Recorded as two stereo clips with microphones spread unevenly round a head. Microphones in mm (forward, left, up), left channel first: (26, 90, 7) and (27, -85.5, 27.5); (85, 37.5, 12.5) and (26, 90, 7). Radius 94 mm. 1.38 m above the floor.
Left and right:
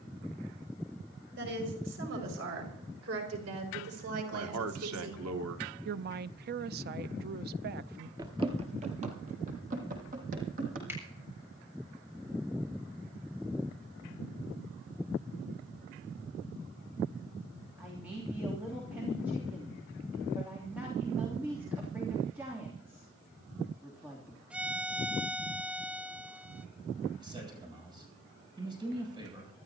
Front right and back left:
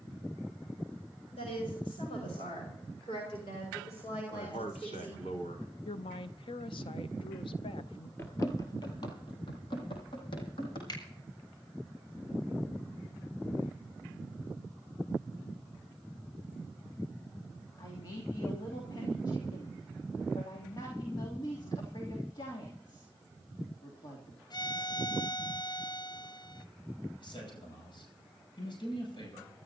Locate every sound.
1.4 s a woman speaking: 65° right, 6 m; by 5.2 s 120° right, 4.5 m
4.3 s a man speaking: 100° right, 1.2 m
5.8 s a woman speaking: 60° right, 0.6 m
8.2 s running footsteps: 55° right, 1.6 m; by 10.8 s 50° right, 4.5 m
10.9 s a finger snap: 10° right, 7 m
17.8 s a man speaking: 10° right, 3 m
24.5 s a violin: 5° right, 0.7 m
27.2 s a man speaking: 25° right, 8 m